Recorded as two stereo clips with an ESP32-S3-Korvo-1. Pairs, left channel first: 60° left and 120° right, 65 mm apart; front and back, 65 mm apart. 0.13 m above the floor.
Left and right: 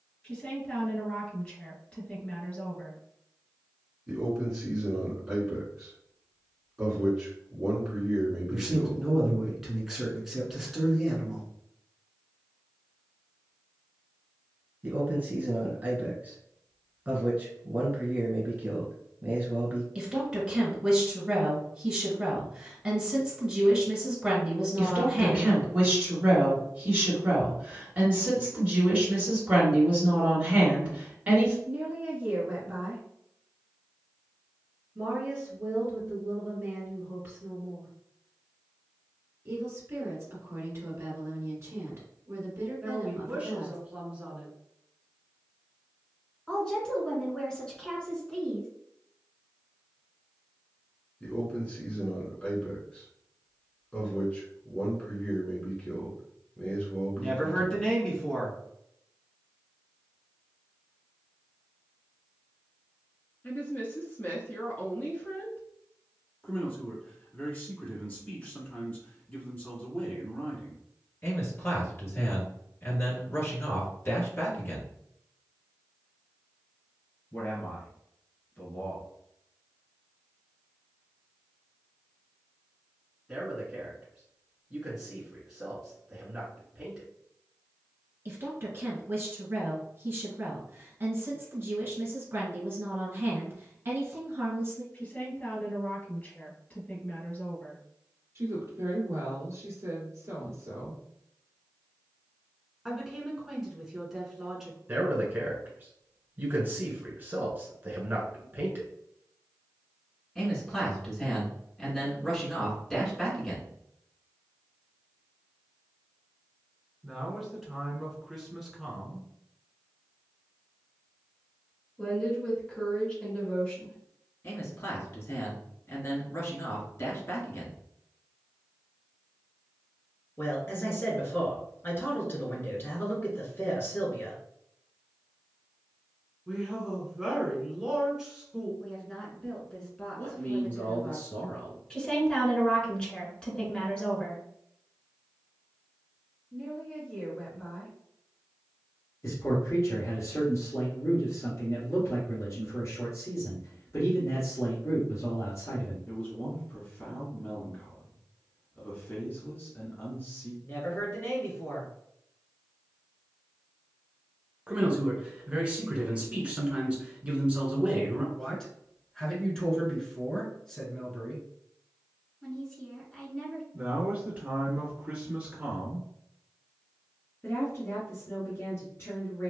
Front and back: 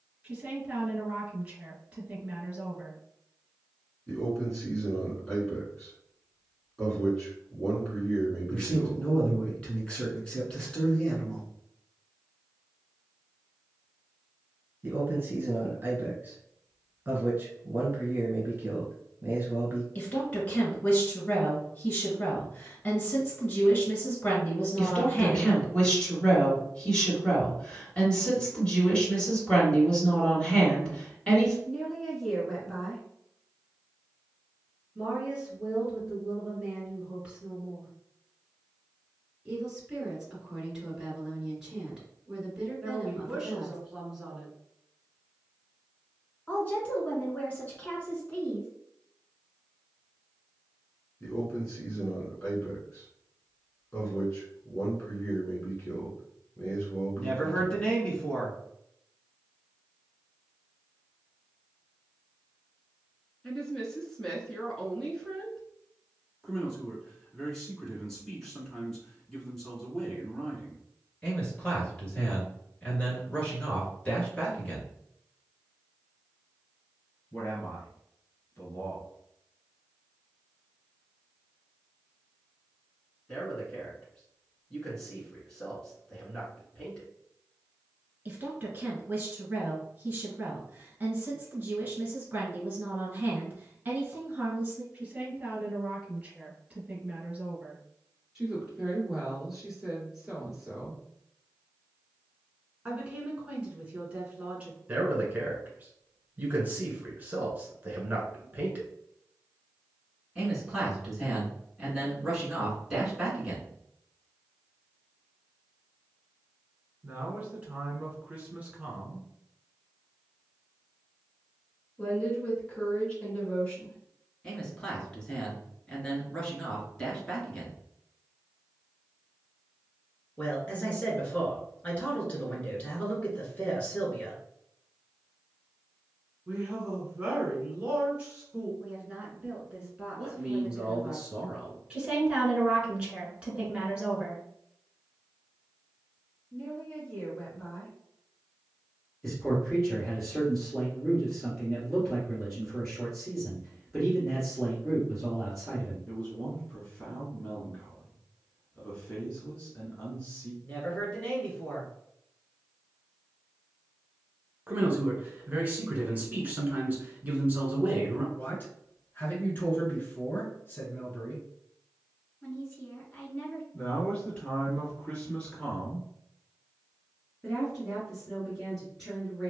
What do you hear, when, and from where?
0.2 s a woman speaking: 120° left, 1.6 m
4.1 s a man speaking: 65° right, 1.6 m
8.5 s a man speaking: 40° right, 1.3 m
14.8 s a man speaking: 160° right, 1.4 m
19.9 s a woman speaking: 55° right, 1.5 m
24.8 s a woman speaking: 65° right, 1.9 m
31.7 s a woman speaking: 85° right, 1.2 m
35.0 s a woman speaking: 130° right, 1.7 m
39.5 s a woman speaking: 100° right, 2.0 m
42.8 s a woman speaking: 120° right, 1.2 m
46.5 s a woman speaking: straight ahead, 1.5 m
51.2 s a man speaking: 15° left, 1.2 m
57.2 s a man speaking: 25° left, 1.1 m
63.4 s a woman speaking: 70° left, 1.2 m
66.4 s a man speaking: 65° left, 1.6 m
71.2 s a man speaking: 55° left, 1.7 m
77.3 s a man speaking: 25° left, 1.4 m
83.3 s a man speaking: 60° right, 1.5 m
88.2 s a woman speaking: 140° right, 1.5 m
94.9 s a woman speaking: 110° left, 1.8 m
98.3 s a woman speaking: 95° right, 1.8 m
102.8 s a woman speaking: 170° left, 1.2 m
104.9 s a man speaking: 145° right, 1.3 m
110.3 s a man speaking: 110° left, 1.4 m
117.0 s a man speaking: 160° left, 1.1 m
122.0 s a woman speaking: 20° left, 1.7 m
124.4 s a man speaking: 65° left, 1.4 m
130.4 s a man speaking: 50° left, 1.4 m
136.5 s a woman speaking: 160° left, 1.1 m
138.8 s a woman speaking: 130° left, 1.4 m
140.2 s a man speaking: 105° left, 1.9 m
141.9 s a woman speaking: 125° left, 1.3 m
146.5 s a woman speaking: 10° left, 1.7 m
149.2 s a man speaking: 80° left, 1.9 m
156.1 s a man speaking: 40° left, 1.2 m
160.6 s a man speaking: 50° left, 1.5 m
164.7 s a man speaking: 165° right, 1.2 m
168.3 s a man speaking: 15° right, 1.4 m
172.4 s a woman speaking: 10° right, 1.5 m
173.7 s a man speaking: 65° right, 2.0 m
177.4 s a woman speaking: 85° left, 1.6 m